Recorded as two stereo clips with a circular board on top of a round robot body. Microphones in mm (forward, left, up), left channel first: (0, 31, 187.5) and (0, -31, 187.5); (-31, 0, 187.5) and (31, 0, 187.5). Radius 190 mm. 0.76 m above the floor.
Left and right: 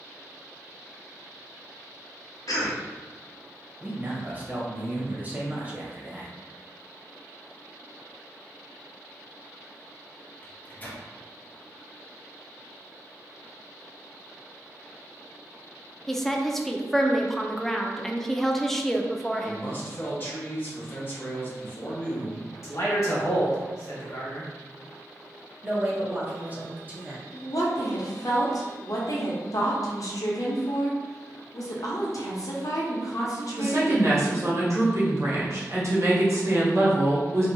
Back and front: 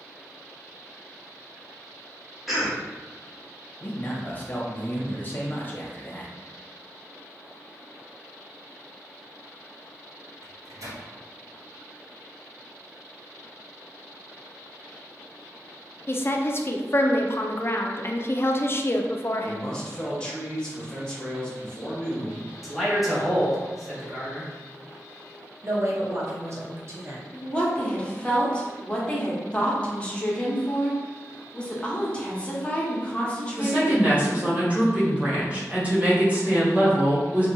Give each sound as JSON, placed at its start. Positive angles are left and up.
{"t": 2.5, "sound": "a cough", "azimuth_deg": 85, "distance_m": 0.9}
{"t": 3.8, "sound": "a man speaking", "azimuth_deg": -140, "distance_m": 1.0}
{"t": 10.4, "sound": "a microwave", "azimuth_deg": 30, "distance_m": 0.7}
{"t": 16.1, "sound": "a woman speaking", "azimuth_deg": 175, "distance_m": 0.5}
{"t": 19.4, "sound": "a man speaking", "azimuth_deg": 115, "distance_m": 1.2}
{"t": 22.6, "sound": "a man speaking", "azimuth_deg": 85, "distance_m": 1.3}
{"t": 25.6, "sound": "a woman speaking", "azimuth_deg": -35, "distance_m": 1.0}
{"t": 27.3, "sound": "a woman speaking", "azimuth_deg": 110, "distance_m": 0.8}
{"t": 33.6, "sound": "a woman speaking", "azimuth_deg": -65, "distance_m": 1.2}